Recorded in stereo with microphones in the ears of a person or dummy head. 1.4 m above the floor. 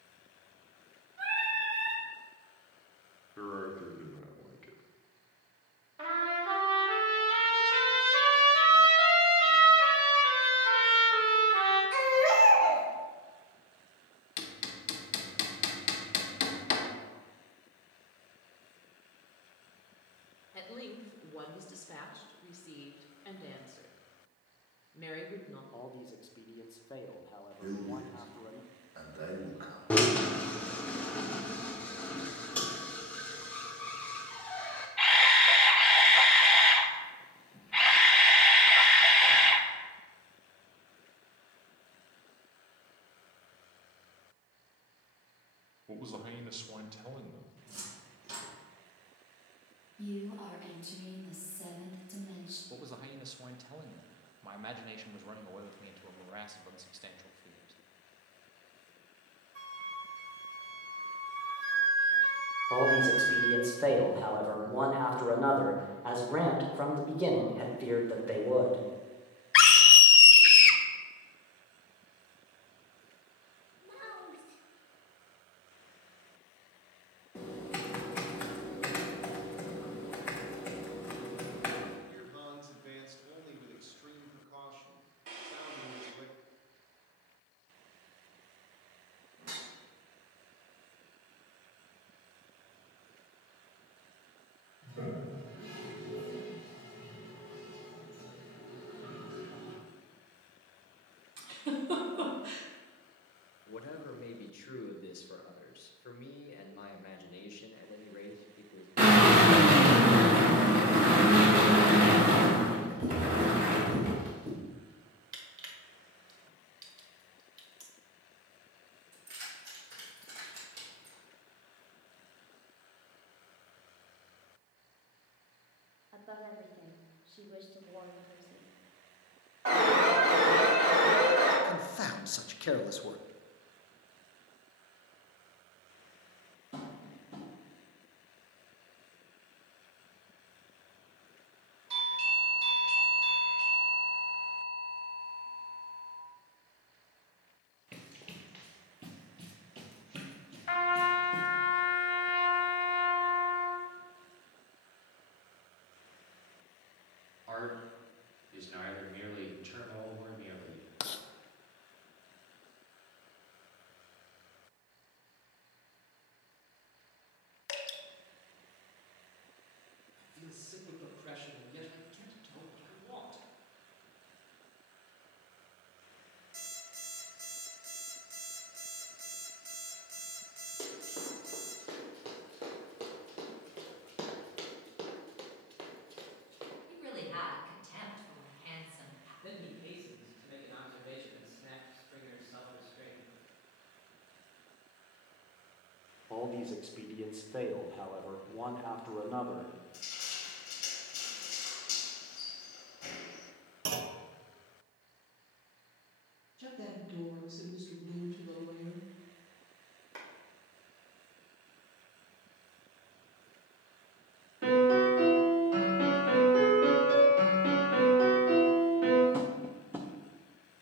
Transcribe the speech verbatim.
Arthur did not like it. At length, one was dispatched, received, and answered. Mary Wignall. All these expedients failed, however, one after another. And they will come. What was the hyena swine telling them? You are entering the seventh dimension. What was the hyena swine telling them? My imagination was running away with me into a morass of unsubstantial fears. All these expedients failed, however, one after another, as Grant from the beginning had feared that they would. Whatever may be true of this for others, for me and my imagination, at any rate, it was... Above everything, she wished to warn Percy. Confound such careless work. Art is neither merely eternal nor merely. I feel sick with oppression, and yet I can't tell what I want. All these expedients failed, however, one after another. Shut that door, said Mister Blue to the lawyer.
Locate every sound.
1.2 s singing: 75° right (ahead or behind), 3.5 m
3.4 s a man speaking: 5° left (ahead or behind), 0.9 m
6.0 s a trumpet: 30° right (ahead or behind), 1.6 m
11.9 s a baby crying: 70° right (ahead or behind), 2 m
14.4 s hammering: 40° left (ahead or behind), 0.9 m
20.5 s a woman speaking: 5° left (ahead or behind), 1.0 m
25.7 s a man speaking: 20° left (ahead or behind), 0.8 m
27.6 s a man speaking: 50° right (ahead or behind), 1.3 m
29.9 s a drill: 10° left (ahead or behind), 0.5 m
35.0 s a camera shutter: 5° right (ahead or behind), 0.7 m
45.9 s a man speaking: 35° right (ahead or behind), 0.9 m
47.7 s a cupboard door: 45° right (ahead or behind), 3 m
50.0 s a woman speaking: 10° right (ahead or behind), 2 m
52.7 s a man speaking: 30° right (ahead or behind), 0.7 m
59.5 s a flute: 85° right, 2 m
62.7 s a man speaking: 10° right (ahead or behind), 1.5 m
69.5 s a scream: 65° left (ahead or behind), 0.8 m
73.8 s a child speaking: 50° right (ahead or behind), 1.5 m
77.3 s typing on a keyboard: 5° left (ahead or behind), 0.6 m
82.1 s a man speaking: 60° right (ahead or behind), 1.6 m
85.3 s a drawer: 40° right (ahead or behind), 0.7 m
89.4 s a whoosh: 60° right (ahead or behind), 1.6 m
94.8 s a toilet flushing: 70° right (ahead or behind), 3 m
101.4 s a giggle: 30° right (ahead or behind), 1.1 m
103.7 s a man speaking: 55° left (ahead or behind), 0.8 m
109.0 s a drill: 55° right (ahead or behind), 3 m
115.3 s crushing: 30° right (ahead or behind), 1.6 m
119.1 s keys jangling: 65° right (ahead or behind), 3 m
126.1 s a woman speaking: 25° right (ahead or behind), 1.1 m
129.7 s an alarm: 40° right (ahead or behind), 2.5 m
131.6 s a man speaking: 80° left, 0.6 m
136.7 s tapping: 40° right (ahead or behind), 2 m
141.9 s a doorbell: 35° right (ahead or behind), 1.4 m
147.9 s running footsteps: 10° right (ahead or behind), 1.7 m; by 151.5 s 55° right (ahead or behind), 3 m
150.7 s a trumpet: 40° left (ahead or behind), 1.6 m
157.5 s a man speaking: 50° right (ahead or behind), 3.5 m
161.0 s writing: 35° left (ahead or behind), 0.6 m
167.7 s dripping: 75° left (ahead or behind), 1.2 m
170.2 s a man speaking: 45° right (ahead or behind), 3.5 m
176.5 s an alarm clock: 65° right (ahead or behind), 1.7 m
180.8 s running footsteps: 35° right (ahead or behind), 3 m; by 186.8 s 30° right (ahead or behind), 2.5 m
186.9 s a woman speaking: 75° right (ahead or behind), 3 m
189.4 s a man speaking: 80° right, 2 m
196.3 s a man speaking: 5° right (ahead or behind), 1.0 m
199.9 s crushing: 50° left (ahead or behind), 1.1 m
203.8 s a clunk: 75° right (ahead or behind), 0.7 m
206.6 s a woman speaking: 70° right (ahead or behind), 1.9 m
210.2 s a clap: 80° right, 1.9 m
214.6 s a piano: 65° right (ahead or behind), 3.5 m
219.3 s tapping: 5° right (ahead or behind), 0.6 m